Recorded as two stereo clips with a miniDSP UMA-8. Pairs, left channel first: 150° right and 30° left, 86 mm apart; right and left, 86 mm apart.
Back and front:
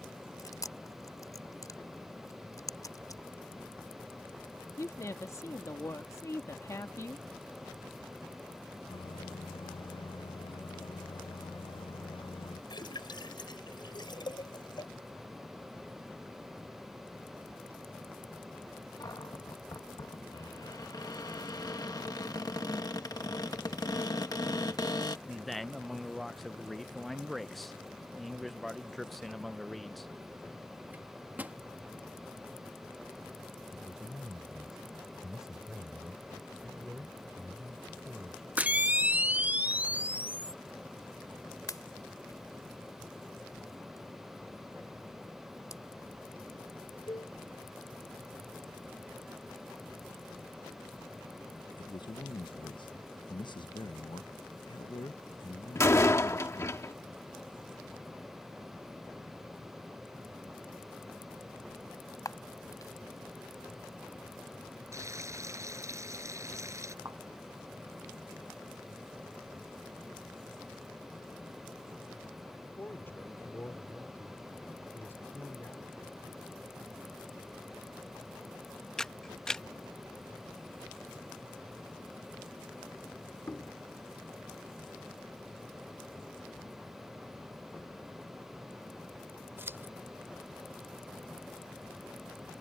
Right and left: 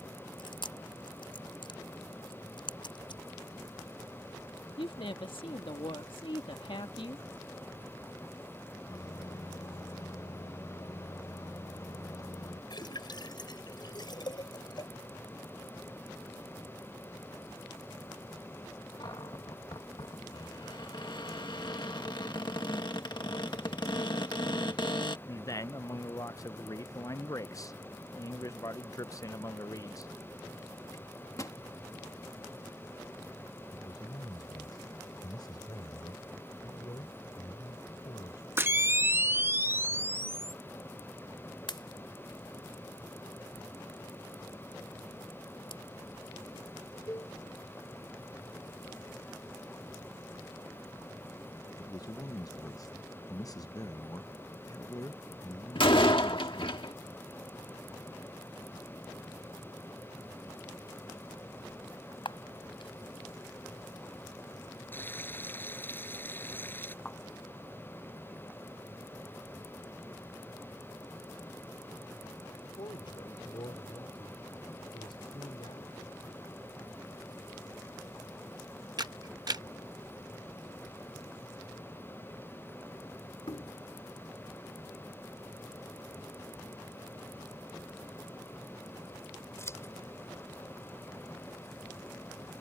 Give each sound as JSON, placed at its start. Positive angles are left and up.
{"t": 0.4, "sound": "chewing", "azimuth_deg": -105}
{"t": 4.8, "sound": "a woman speaking", "azimuth_deg": -95}
{"t": 8.9, "sound": "a microwave", "azimuth_deg": -140}
{"t": 12.7, "sound": "a splash", "azimuth_deg": -120}
{"t": 19.0, "sound": "a cupboard door", "azimuth_deg": -115}
{"t": 25.3, "sound": "a man speaking", "azimuth_deg": -65}
{"t": 30.9, "sound": "a microwave", "azimuth_deg": -40}
{"t": 33.7, "sound": "a man speaking", "azimuth_deg": -55}
{"t": 38.6, "sound": "a camera shutter", "azimuth_deg": 80}
{"t": 41.7, "sound": "a pop", "azimuth_deg": -105}
{"t": 47.1, "sound": "a cowbell", "azimuth_deg": -130}
{"t": 51.8, "sound": "a man speaking", "azimuth_deg": -130}
{"t": 55.8, "sound": "a door slam", "azimuth_deg": -95}
{"t": 62.2, "sound": "a camera shutter", "azimuth_deg": -105}
{"t": 64.9, "sound": "frying", "azimuth_deg": -25}
{"t": 67.0, "sound": "a thud", "azimuth_deg": -15}
{"t": 72.6, "sound": "a man speaking", "azimuth_deg": -85}
{"t": 79.0, "sound": "a camera shutter", "azimuth_deg": 125}
{"t": 83.5, "sound": "knocking", "azimuth_deg": -90}
{"t": 89.6, "sound": "scissors", "azimuth_deg": -35}